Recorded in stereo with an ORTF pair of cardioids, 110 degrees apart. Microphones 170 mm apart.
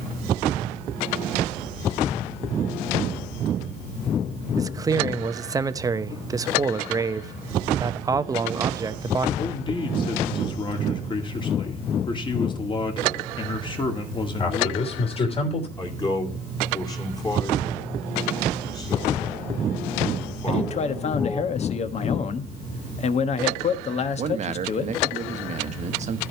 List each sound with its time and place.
4.6 s a man speaking: 20° right, 0.7 m
9.4 s a man speaking: 30° left, 2.5 m
14.4 s a man speaking: 35° left, 3 m
15.8 s a man speaking: 25° left, 2.5 m
20.5 s a man speaking: 40° left, 1.3 m
24.2 s a man speaking: 45° right, 1.1 m